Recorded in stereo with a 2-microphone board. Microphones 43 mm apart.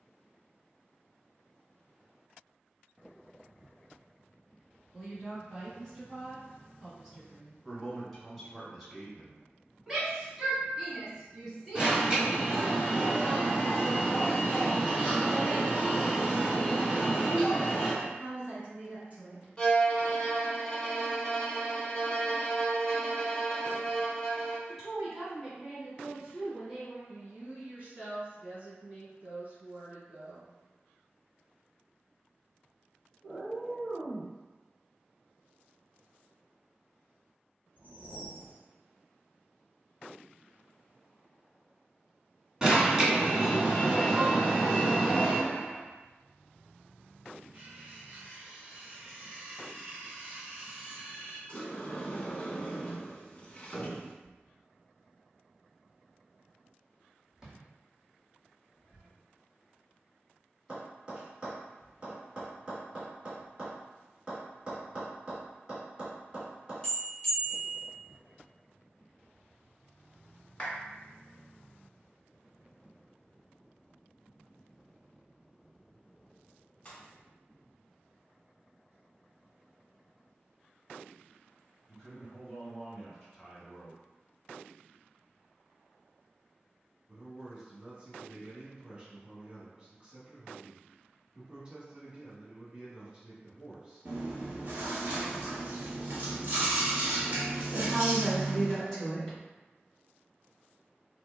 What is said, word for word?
Will your dog bite, Mister Pod? called Mister Broom. For a moment, Tom's heart misgave him. Mister Penis, you see? How was I to lead up to it? The Tory government ran the go through when they were... Do you yourselves designate those who are to go? Couldn't hold on long enough to tie the rope. But her words did not seem to make any impression upon the others, except her husband, who protested again that it would be enough to take the horse. But how was I to lead up to it?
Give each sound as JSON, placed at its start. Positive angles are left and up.
{"t": 4.9, "sound": "a woman speaking", "side_deg": -10, "distance_m": 1.3}
{"t": 7.6, "sound": "a man speaking", "side_deg": 5, "distance_m": 1.1}
{"t": 9.9, "sound": "a shout", "side_deg": 0, "distance_m": 1.1}
{"t": 11.8, "sound": "an alarm", "side_deg": -25, "distance_m": 1.6}
{"t": 18.0, "sound": "a woman speaking", "side_deg": -30, "distance_m": 1.6}
{"t": 19.6, "sound": "a violin", "side_deg": 20, "distance_m": 0.8}
{"t": 24.7, "sound": "a woman speaking", "side_deg": -5, "distance_m": 1.3}
{"t": 27.1, "sound": "a woman speaking", "side_deg": -35, "distance_m": 1.7}
{"t": 33.2, "sound": "a cat meowing", "side_deg": -20, "distance_m": 1.4}
{"t": 37.8, "sound": "a whoosh", "side_deg": -45, "distance_m": 1.2}
{"t": 42.6, "sound": "an alarm", "side_deg": -15, "distance_m": 1.0}
{"t": 47.5, "sound": "cutlery clinking", "side_deg": -25, "distance_m": 1.4}
{"t": 51.5, "sound": "a sliding door", "side_deg": 25, "distance_m": 0.6}
{"t": 54.2, "sound": "a thud", "side_deg": -15, "distance_m": 0.9}
{"t": 60.7, "sound": "tapping", "side_deg": -20, "distance_m": 1.7}
{"t": 66.8, "sound": "a bell", "side_deg": 10, "distance_m": 1.5}
{"t": 70.6, "sound": "a clap", "side_deg": 20, "distance_m": 1.4}
{"t": 76.8, "sound": "a pop", "side_deg": 35, "distance_m": 0.9}
{"t": 81.9, "sound": "a man speaking", "side_deg": 15, "distance_m": 1.3}
{"t": 87.1, "sound": "a man speaking", "side_deg": -20, "distance_m": 1.9}
{"t": 94.0, "sound": "chewing", "side_deg": -45, "distance_m": 1.2}
{"t": 97.7, "sound": "a woman speaking", "side_deg": 0, "distance_m": 1.8}